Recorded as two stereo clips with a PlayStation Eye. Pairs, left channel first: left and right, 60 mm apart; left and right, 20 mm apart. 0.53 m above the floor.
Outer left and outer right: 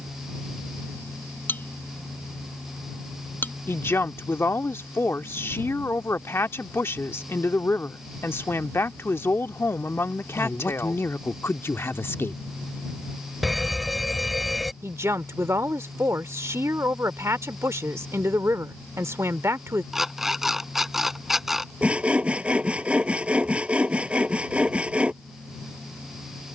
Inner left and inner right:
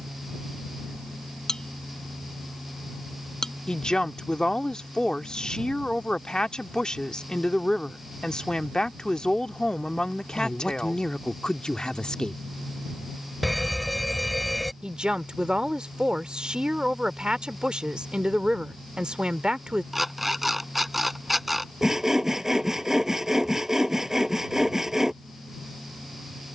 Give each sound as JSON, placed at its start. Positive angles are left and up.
{"t": 1.5, "sound": "a bell", "side_deg": 35}
{"t": 3.7, "sound": "a woman speaking", "side_deg": 45}
{"t": 10.4, "sound": "a man speaking", "side_deg": 45}
{"t": 13.4, "sound": "a fire alarm", "side_deg": 0}
{"t": 14.8, "sound": "a woman speaking", "side_deg": -55}
{"t": 19.9, "sound": "an alarm clock", "side_deg": -5}
{"t": 21.8, "sound": "sawing", "side_deg": -20}